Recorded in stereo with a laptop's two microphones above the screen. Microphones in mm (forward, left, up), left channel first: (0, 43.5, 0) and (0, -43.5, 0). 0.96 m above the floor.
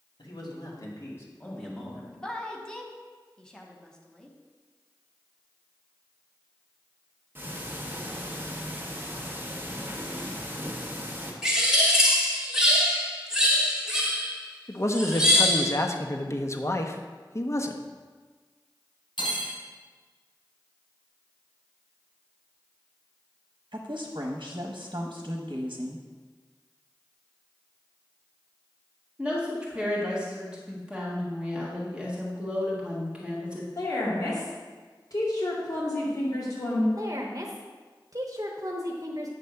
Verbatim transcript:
But he was left in peace only a moment. Bye, Dick! He shouted lustily. It wasn't as if Cuddy was asking her to be his wife. He wasn't. At this branch, Stump stood gazing. No such paradise is to be found in reality as have glowed upon the canvases. There, miss. Teach your clumsy fingers to un- There, miss. Teach your clumsy fingers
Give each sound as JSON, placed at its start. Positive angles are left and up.
{"t": 0.2, "sound": "a man speaking", "side_deg": 65, "distance_m": 2.5}
{"t": 2.1, "sound": "a woman speaking", "side_deg": 10, "distance_m": 0.9}
{"t": 7.3, "sound": "ticking", "side_deg": -25, "distance_m": 1.6}
{"t": 11.4, "sound": "a bird", "side_deg": -5, "distance_m": 2.5}
{"t": 14.7, "sound": "a man speaking", "side_deg": 35, "distance_m": 0.8}
{"t": 19.2, "sound": "cutlery clinking", "side_deg": 70, "distance_m": 4.0}
{"t": 23.7, "sound": "a woman speaking", "side_deg": -70, "distance_m": 0.9}
{"t": 29.2, "sound": "a woman speaking", "side_deg": -10, "distance_m": 1.9}
{"t": 33.8, "sound": "a woman speaking", "side_deg": 50, "distance_m": 3.0}
{"t": 37.0, "sound": "a woman speaking", "side_deg": -45, "distance_m": 0.8}